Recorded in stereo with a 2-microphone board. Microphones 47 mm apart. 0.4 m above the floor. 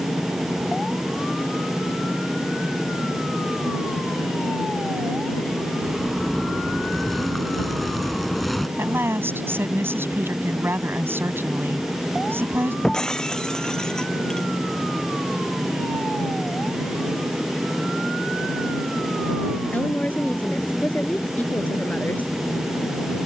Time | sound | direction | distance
5.8 | a zipper | centre (ahead or behind) | ?
8.8 | a woman speaking | 50° right (ahead or behind) | ?
12.8 | breaking glass | 15° left (ahead or behind) | ?
19.7 | a woman speaking | 30° left (ahead or behind) | ?